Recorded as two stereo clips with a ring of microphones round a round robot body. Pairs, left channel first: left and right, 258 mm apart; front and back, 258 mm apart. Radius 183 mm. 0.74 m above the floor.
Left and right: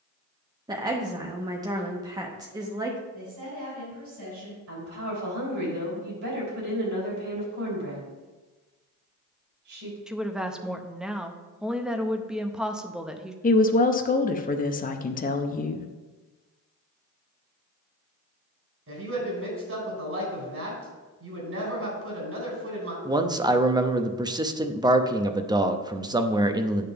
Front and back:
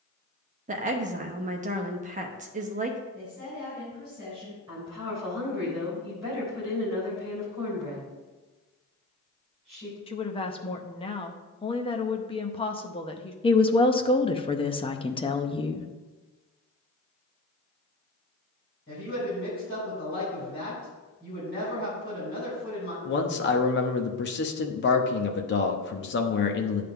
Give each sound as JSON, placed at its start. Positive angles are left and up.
{"t": 0.7, "sound": "a woman speaking", "azimuth_deg": -155, "distance_m": 0.8}
{"t": 3.1, "sound": "a woman speaking", "azimuth_deg": -110, "distance_m": 3.0}
{"t": 4.7, "sound": "a woman speaking", "azimuth_deg": -105, "distance_m": 4.0}
{"t": 10.1, "sound": "a woman speaking", "azimuth_deg": -10, "distance_m": 0.6}
{"t": 13.4, "sound": "a woman speaking", "azimuth_deg": 60, "distance_m": 0.6}
{"t": 18.9, "sound": "a man speaking", "azimuth_deg": -65, "distance_m": 3.5}
{"t": 23.1, "sound": "a man speaking", "azimuth_deg": -20, "distance_m": 0.7}